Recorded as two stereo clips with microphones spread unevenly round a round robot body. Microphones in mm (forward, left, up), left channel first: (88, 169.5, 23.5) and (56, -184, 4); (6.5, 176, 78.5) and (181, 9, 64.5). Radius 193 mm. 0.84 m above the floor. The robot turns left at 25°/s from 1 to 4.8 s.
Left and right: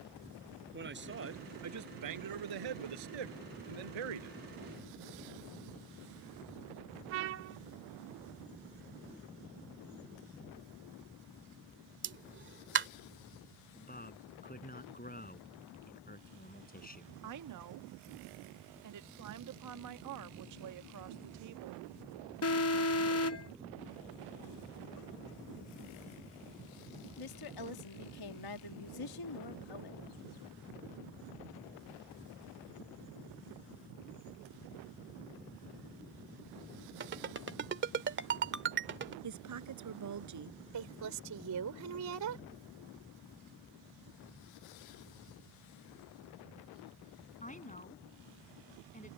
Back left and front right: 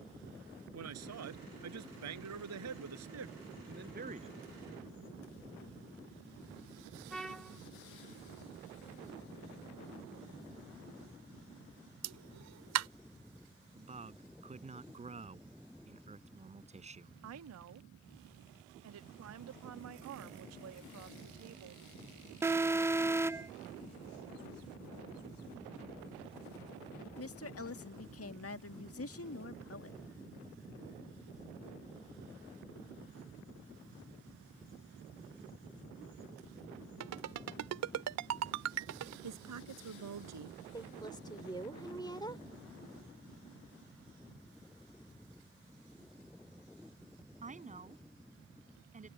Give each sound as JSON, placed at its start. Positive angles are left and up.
{"t": 0.7, "sound": "a man speaking", "azimuth_deg": -35}
{"t": 7.1, "sound": "a trumpet", "azimuth_deg": -135}
{"t": 12.0, "sound": "a pop", "azimuth_deg": -35}
{"t": 13.8, "sound": "a man speaking", "azimuth_deg": 20}
{"t": 17.2, "sound": "a woman speaking", "azimuth_deg": -60}
{"t": 22.4, "sound": "an alarm", "azimuth_deg": 35}
{"t": 27.2, "sound": "a woman speaking", "azimuth_deg": 115}
{"t": 37.0, "sound": "a ringtone", "azimuth_deg": -35}
{"t": 39.2, "sound": "a woman speaking", "azimuth_deg": -55}
{"t": 40.7, "sound": "a woman speaking", "azimuth_deg": -145}
{"t": 47.4, "sound": "a woman speaking", "azimuth_deg": 15}